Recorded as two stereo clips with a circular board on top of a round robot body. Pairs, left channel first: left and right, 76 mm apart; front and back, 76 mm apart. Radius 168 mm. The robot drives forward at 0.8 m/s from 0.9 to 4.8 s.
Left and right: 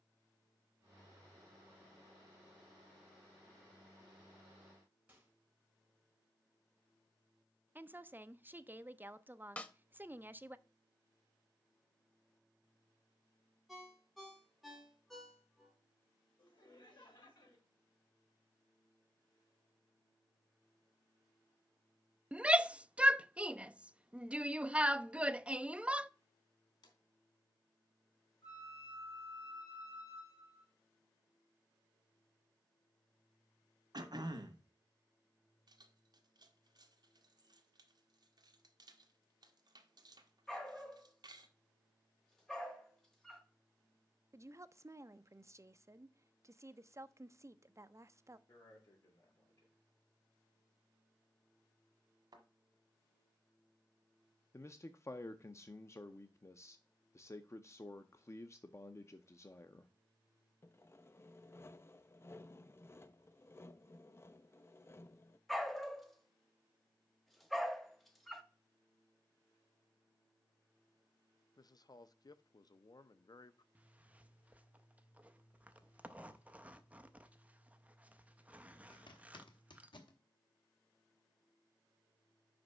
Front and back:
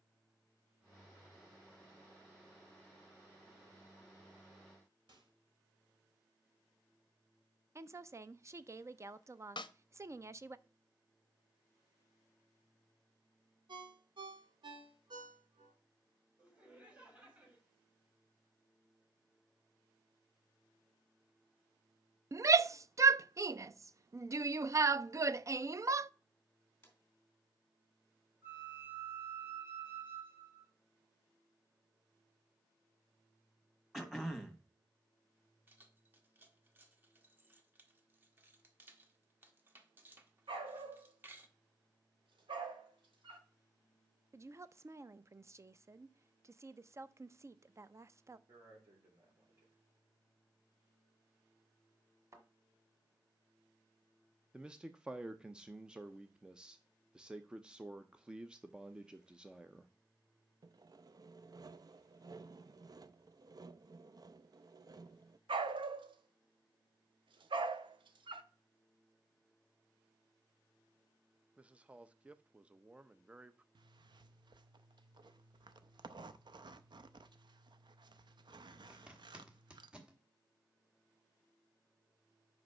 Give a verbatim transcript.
And so saying, she gaily galloped along, singing as she went. Mister Penis, do you have good aim? Could you help smiling, Prince Jason, to see the self-conceit of that last spell? Sir Arthur did not like it. The mystic fire consumes our weakness. The sacred sword cleaves the bondage of desire. Missus Hall's gift was a warm and very...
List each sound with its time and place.
5.1 s a microwave: 165° right, 3.5 m
7.8 s a woman speaking: 145° right, 0.7 m
9.6 s a snare drum: 20° left, 0.6 m
13.7 s a ringtone: straight behind, 1.7 m
16.4 s laughter: 110° left, 3.5 m
22.3 s a shout: 160° right, 0.5 m
26.8 s a drawer: 70° left, 2.5 m
28.4 s a flute: 130° left, 3.5 m
33.9 s throat clearing: 90° right, 1.6 m
35.7 s keys jangling: 115° right, 1.2 m
40.5 s a dog barking: 175° left, 0.9 m
44.3 s a woman speaking: 135° right, 0.7 m
48.5 s a man speaking: 135° left, 3.5 m
52.3 s a thud: 125° right, 1.4 m
54.5 s a man speaking: 110° left, 0.8 m
60.6 s sawing: 145° left, 0.5 m
65.5 s a dog barking: straight behind, 0.6 m
71.6 s a man speaking: 110° left, 0.7 m
73.8 s a zipper: 165° right, 0.7 m
78.9 s a zipper: 105° left, 1.3 m